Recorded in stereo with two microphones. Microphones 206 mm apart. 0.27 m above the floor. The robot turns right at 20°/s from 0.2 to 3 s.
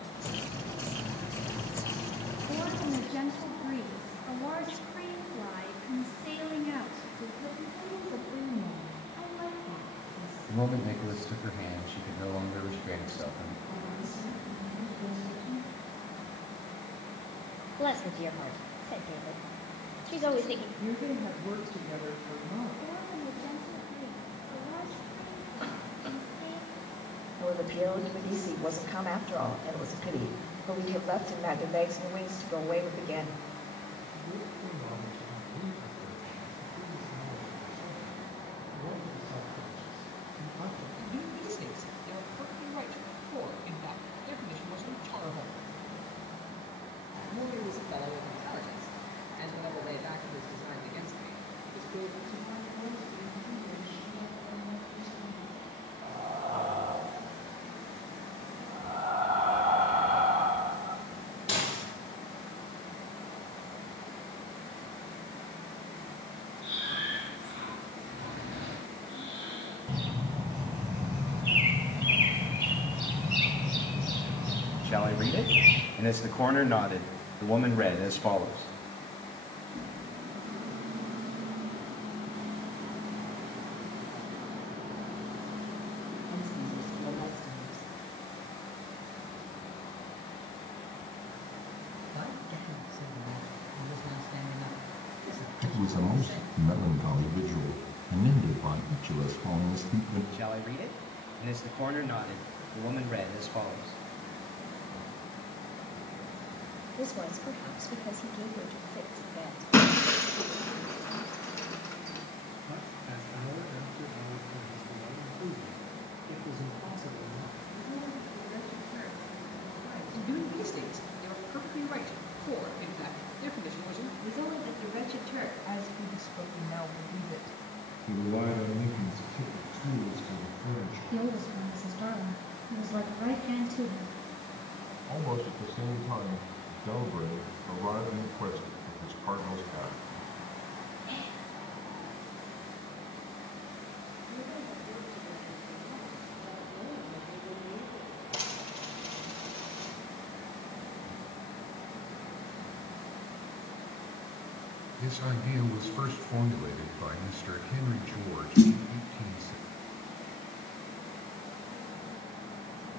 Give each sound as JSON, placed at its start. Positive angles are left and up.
{"t": 2.5, "sound": "a woman speaking", "side_deg": -10, "distance_m": 4.5}
{"t": 7.4, "sound": "a woman speaking", "side_deg": 5, "distance_m": 3.0}
{"t": 10.5, "sound": "a man speaking", "side_deg": 15, "distance_m": 1.4}
{"t": 13.7, "sound": "a woman speaking", "side_deg": 20, "distance_m": 10.0}
{"t": 17.8, "sound": "a woman speaking", "side_deg": 30, "distance_m": 1.0}
{"t": 20.8, "sound": "a woman speaking", "side_deg": -20, "distance_m": 4.0}
{"t": 22.8, "sound": "a woman speaking", "side_deg": 20, "distance_m": 3.5}
{"t": 25.6, "sound": "a cough", "side_deg": -25, "distance_m": 1.4}
{"t": 27.4, "sound": "a woman speaking", "side_deg": -10, "distance_m": 1.4}
{"t": 34.0, "sound": "a man speaking", "side_deg": -55, "distance_m": 3.0}
{"t": 41.0, "sound": "a man speaking", "side_deg": -25, "distance_m": 1.8}
{"t": 47.3, "sound": "a man speaking", "side_deg": -45, "distance_m": 3.5}
{"t": 52.2, "sound": "a woman speaking", "side_deg": 20, "distance_m": 9.0}
{"t": 56.0, "sound": "breathing", "side_deg": -35, "distance_m": 0.9}
{"t": 61.5, "sound": "dishes clattering", "side_deg": 30, "distance_m": 5.5}
{"t": 66.6, "sound": "breathing", "side_deg": 55, "distance_m": 8.0}
{"t": 69.9, "sound": "a bird", "side_deg": -20, "distance_m": 1.6}
{"t": 74.8, "sound": "a man speaking", "side_deg": 10, "distance_m": 1.3}
{"t": 79.7, "sound": "a microwave", "side_deg": -55, "distance_m": 8.0}
{"t": 86.3, "sound": "a woman speaking", "side_deg": 20, "distance_m": 2.5}
{"t": 92.1, "sound": "a man speaking", "side_deg": -55, "distance_m": 3.0}
{"t": 95.6, "sound": "a man speaking", "side_deg": -35, "distance_m": 1.9}
{"t": 100.3, "sound": "a man speaking", "side_deg": -45, "distance_m": 1.4}
{"t": 107.0, "sound": "a woman speaking", "side_deg": 5, "distance_m": 1.5}
{"t": 109.7, "sound": "breaking glass", "side_deg": 10, "distance_m": 1.2}
{"t": 112.7, "sound": "a man speaking", "side_deg": -75, "distance_m": 3.0}
{"t": 117.7, "sound": "a woman speaking", "side_deg": 60, "distance_m": 5.0}
{"t": 120.1, "sound": "a man speaking", "side_deg": 20, "distance_m": 2.5}
{"t": 124.2, "sound": "a woman speaking", "side_deg": -50, "distance_m": 2.5}
{"t": 125.7, "sound": "a woman speaking", "side_deg": 15, "distance_m": 1.3}
{"t": 128.1, "sound": "a man speaking", "side_deg": 55, "distance_m": 2.5}
{"t": 131.1, "sound": "a woman speaking", "side_deg": -60, "distance_m": 1.8}
{"t": 135.1, "sound": "a man speaking", "side_deg": -30, "distance_m": 2.0}
{"t": 141.1, "sound": "whispering", "side_deg": -15, "distance_m": 1.2}
{"t": 144.3, "sound": "a woman speaking", "side_deg": -30, "distance_m": 8.0}
{"t": 148.3, "sound": "a dropped coin", "side_deg": -25, "distance_m": 3.5}
{"t": 155.0, "sound": "a man speaking", "side_deg": -40, "distance_m": 1.6}
{"t": 158.6, "sound": "a snare drum", "side_deg": 55, "distance_m": 0.9}